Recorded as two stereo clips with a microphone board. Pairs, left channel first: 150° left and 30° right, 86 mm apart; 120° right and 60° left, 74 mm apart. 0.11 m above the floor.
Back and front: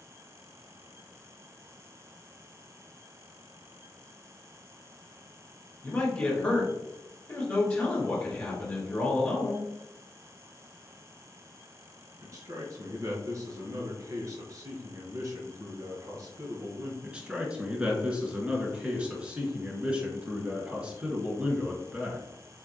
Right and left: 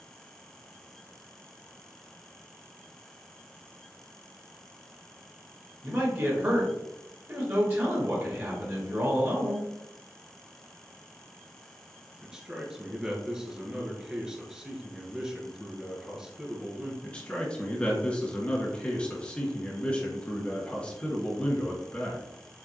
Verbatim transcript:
You might get hurt. There's no telling what could happen if you're all alone. It strikes me that this is another case of seeking admission through that hospitable window. It strikes me that this is another case of seeking admission through that hospitable window at the back.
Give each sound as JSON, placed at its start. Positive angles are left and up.
{"t": 5.8, "sound": "a man speaking", "azimuth_deg": 95, "distance_m": 1.7}
{"t": 12.2, "sound": "a man speaking", "azimuth_deg": -15, "distance_m": 1.4}
{"t": 17.0, "sound": "a man speaking", "azimuth_deg": -80, "distance_m": 1.2}